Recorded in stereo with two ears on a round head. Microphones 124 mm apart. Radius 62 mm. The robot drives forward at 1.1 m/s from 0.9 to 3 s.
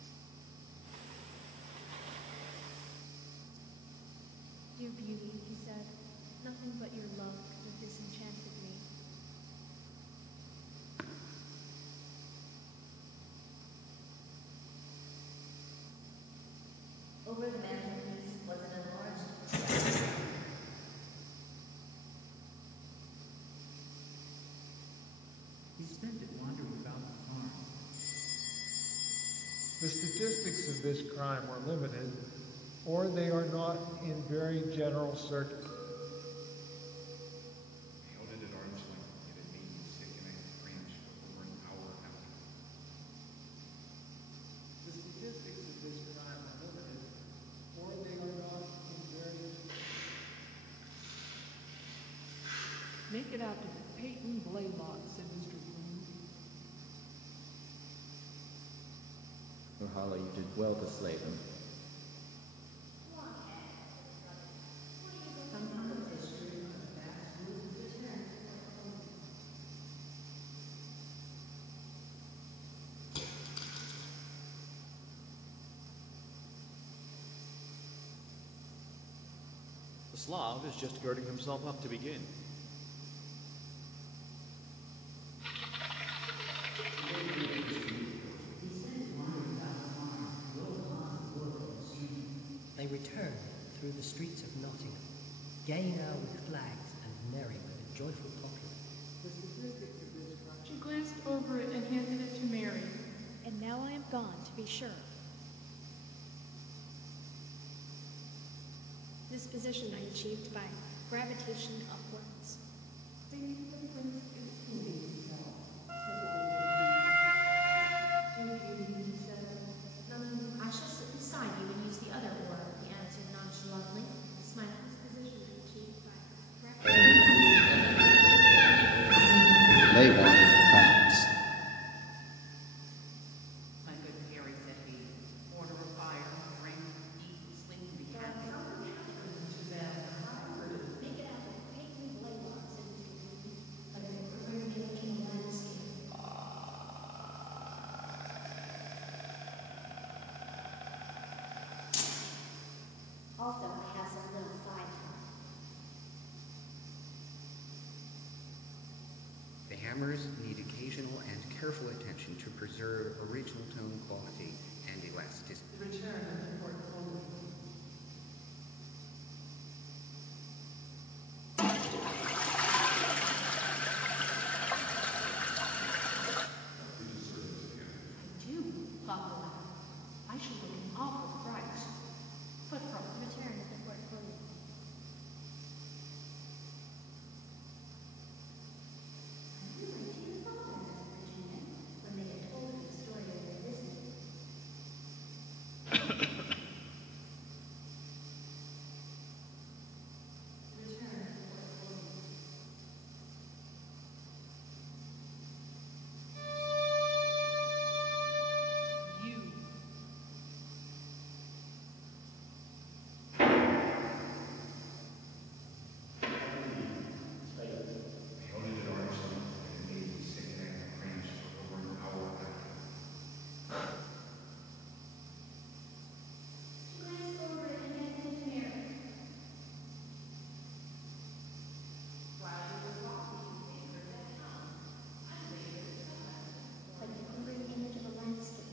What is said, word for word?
Dear beauty, he said, nothing but your love could have disenchanted me. Over the mantelpiece was an enlarged piano. We spent it wandering about the farm. The statistics of this crime are limited, or they are not in very general circulation. I held it at arm's length, yet it made me sick and I had cramps for over an hour after. The statistics of this crime are limited, or they are not in very... Make it out to Peyton Blaylock, said Mister Bloom. Norhala, you did well to slay them. Sometimes a string of fast moves attempts are closing. The Slav is just girding himself up to begin. They return through the streets of Nottingham, gay now with flags and merry with a joyful populace. She glanced over it and handed it to Mary. And now I am gone, to be sure. This position I achieved by gravitation upwards. The prince is fooling himself. I shall sit beside you and use the other oar, he answered nonchalantly, smiling. This position I achieved by gravitation. They wanted facts. My good Harry, said he, order a fire, drink, eat, sleep, and be happy. Something happened to them. How would it make it out with Peyton Blaylock, said Mister Bloom, like a bird making a landscape. Also, I have some little five. The hammers need occasional and careful attention to preserve original tone quality and elasticity. The return of the portfolio. You deserve it again. I do, Papa. I should look an awful price. But from the return of the portfolio. I relate to your father, said Virginia, when they had told her the story of their visit. The return of the portfolio. You. Like the quivering image of a landscape.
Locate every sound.
4.8 s a woman speaking: 60° right (ahead or behind), 1.0 m
11.0 s tapping: 5° right (ahead or behind), 0.8 m
17.2 s a woman speaking: 35° right (ahead or behind), 4.5 m
19.5 s an explosion: 50° left (ahead or behind), 1.8 m
25.8 s a man speaking: 80° right, 1.1 m
27.9 s a bell: 85° left, 0.7 m
29.8 s a man speaking: 5° right (ahead or behind), 0.9 m
35.6 s a clink: 15° right (ahead or behind), 1.3 m
38.0 s a man speaking: 75° right (ahead or behind), 2 m
44.8 s a man speaking: 60° right (ahead or behind), 1.8 m
49.7 s crushing: 35° right (ahead or behind), 3 m
53.1 s a woman speaking: 15° right (ahead or behind), 1.3 m
59.8 s a man speaking: 65° right (ahead or behind), 0.6 m
63.0 s a woman speaking: 45° right (ahead or behind), 2.5 m
65.5 s a woman speaking: 20° right (ahead or behind), 3 m
67.7 s a woman speaking: 35° right (ahead or behind), 6 m
73.2 s a dropped coin: 35° left (ahead or behind), 2 m
80.1 s a man speaking: 5° right (ahead or behind), 0.6 m
85.4 s typing on a keyboard: 5° right (ahead or behind), 0.8 m
87.0 s a man speaking: 85° right, 5.5 m
88.6 s a man speaking: 55° right (ahead or behind), 4.5 m
92.8 s a man speaking: 65° left (ahead or behind), 1.0 m
99.2 s a man speaking: 25° left (ahead or behind), 1.3 m
100.7 s a woman speaking: centre (ahead or behind), 1.4 m
103.4 s a woman speaking: 50° right (ahead or behind), 0.5 m
109.3 s a woman speaking: 50° right (ahead or behind), 1.0 m
113.3 s a woman speaking: 65° right (ahead or behind), 3 m
115.9 s a flute: 15° right (ahead or behind), 0.6 m
118.3 s a woman speaking: 65° right (ahead or behind), 4.5 m
120.6 s a woman speaking: 25° right (ahead or behind), 2.5 m
124.8 s a woman speaking: 75° right (ahead or behind), 1.3 m
126.8 s a scream: 70° right (ahead or behind), 2.5 m
129.9 s a man speaking: 35° left (ahead or behind), 0.8 m
133.8 s a woman speaking: 75° right (ahead or behind), 2.5 m
138.1 s a woman speaking: 80° right, 5.5 m
141.0 s a woman speaking: 50° right (ahead or behind), 3.5 m
143.9 s a woman speaking: 45° right (ahead or behind), 5.5 m
146.1 s a rattle: 30° right (ahead or behind), 2 m
151.9 s crumpling: 45° left (ahead or behind), 2 m
153.4 s a woman speaking: 50° left (ahead or behind), 2.5 m
159.7 s a man speaking: 70° left (ahead or behind), 0.7 m
165.7 s a woman speaking: 20° right (ahead or behind), 4 m
171.6 s a toilet flushing: 10° left (ahead or behind), 0.5 m
176.7 s a man speaking: 70° right (ahead or behind), 5 m
178.1 s a woman speaking: 10° left (ahead or behind), 2.5 m
183.1 s a woman speaking: 40° right (ahead or behind), 1.8 m
189.5 s a woman speaking: 85° right, 5 m
195.9 s a cough: 10° left (ahead or behind), 0.8 m
200.7 s a woman speaking: 40° right (ahead or behind), 5.5 m
206.3 s a violin: 75° right (ahead or behind), 4 m
209.0 s a woman speaking: 60° right (ahead or behind), 0.9 m
213.4 s hammering: 55° right (ahead or behind), 3 m
216.3 s a man speaking: 55° right (ahead or behind), 5.5 m
218.4 s a man speaking: 25° right (ahead or behind), 6.5 m
223.7 s breathing: centre (ahead or behind), 0.7 m
226.9 s a woman speaking: 65° right (ahead or behind), 6 m
232.4 s a woman speaking: 25° right (ahead or behind), 5 m
237.0 s a woman speaking: 15° left (ahead or behind), 3.5 m